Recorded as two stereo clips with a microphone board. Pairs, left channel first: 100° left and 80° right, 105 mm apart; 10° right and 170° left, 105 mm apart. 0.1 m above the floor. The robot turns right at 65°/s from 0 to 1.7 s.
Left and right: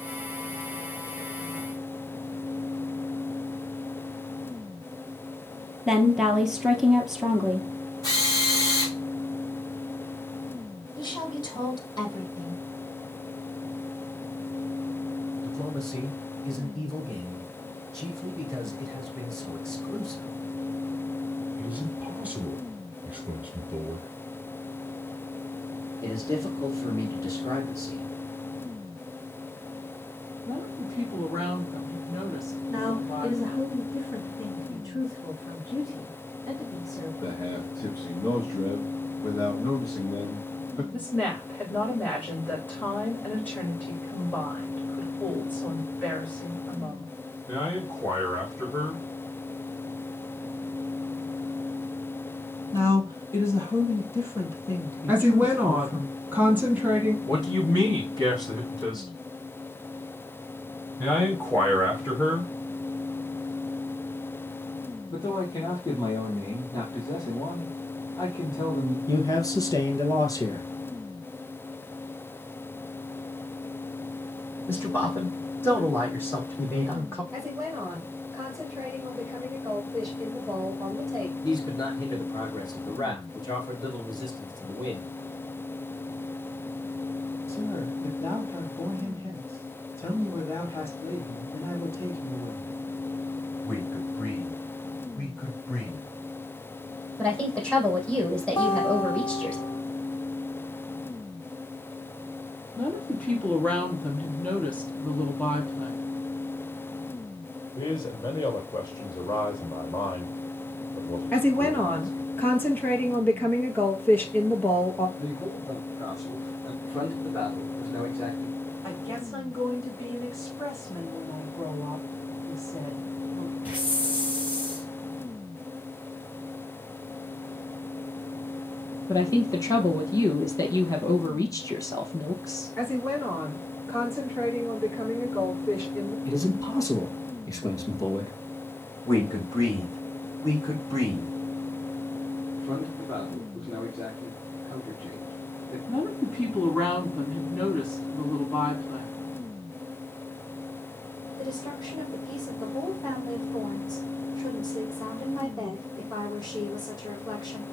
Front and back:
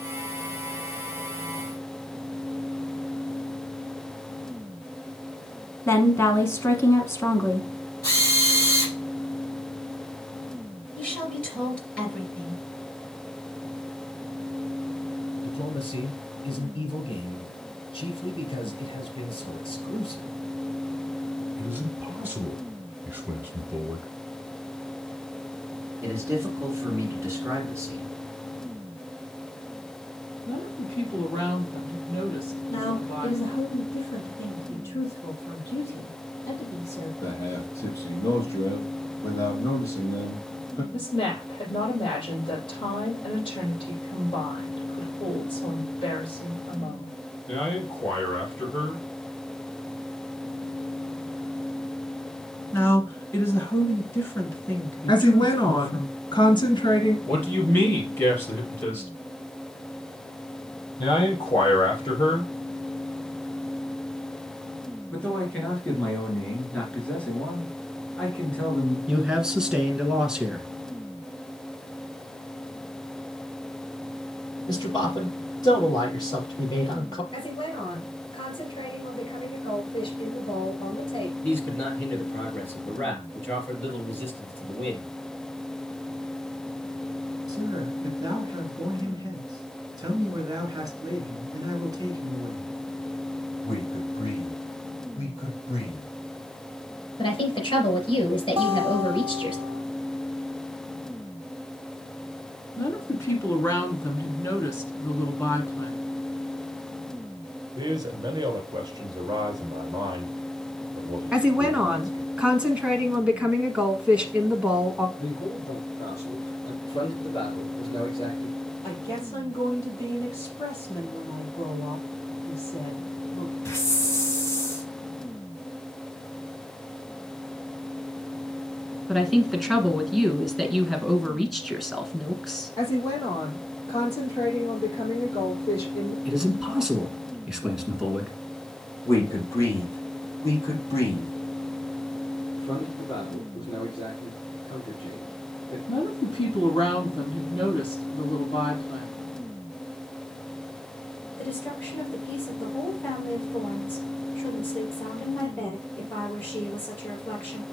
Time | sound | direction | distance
5.9 | a woman speaking | straight ahead | 1.2 m
8.0 | a drill | 45° left | 3.5 m
11.0 | a woman speaking | 65° left | 3 m
15.4 | a man speaking | 15° left | 2.5 m
21.6 | a man speaking | 135° right | 1.9 m
26.0 | a man speaking | 125° left | 2.0 m
30.4 | a woman speaking | 45° left | 3.5 m
32.7 | a woman speaking | 45° left | 4.5 m
37.2 | a man speaking | 45° left | 4.5 m
40.9 | a woman speaking | 30° left | 4.5 m
47.5 | a man speaking | 55° left | 3.5 m
52.7 | a woman speaking | 45° left | 1.7 m
55.1 | a woman speaking | 10° right | 2 m
57.3 | a man speaking | 50° left | 3.5 m
61.0 | a man speaking | 30° left | 4 m
65.1 | a man speaking | 65° left | 2.5 m
69.1 | a man speaking | 90° left | 1.3 m
74.7 | a man speaking | 35° left | 4 m
77.3 | a woman speaking | straight ahead | 1.8 m
81.4 | a man speaking | 55° left | 3 m
87.5 | a man speaking | 145° left | 2 m
93.6 | a man speaking | 35° left | 5 m
97.2 | a woman speaking | 20° left | 3 m
98.6 | a guitar | 145° left | 1.6 m
102.8 | a woman speaking | 35° left | 1.8 m
107.8 | a man speaking | 135° left | 1.9 m
111.3 | a woman speaking | 115° left | 1.1 m
115.2 | a man speaking | 45° left | 4 m
116.8 | a man speaking | 30° left | 3 m
118.8 | a woman speaking | 40° left | 4 m
123.7 | a hiss | 35° right | 1.6 m
129.1 | a woman speaking | 80° left | 1.3 m
132.8 | a woman speaking | 40° left | 4 m
136.2 | a man speaking | 90° left | 1.7 m
139.1 | a man speaking | 45° left | 3 m
142.6 | a man speaking | 30° left | 2.5 m
145.9 | a woman speaking | 20° left | 4.5 m
151.4 | a woman speaking | 60° left | 2.5 m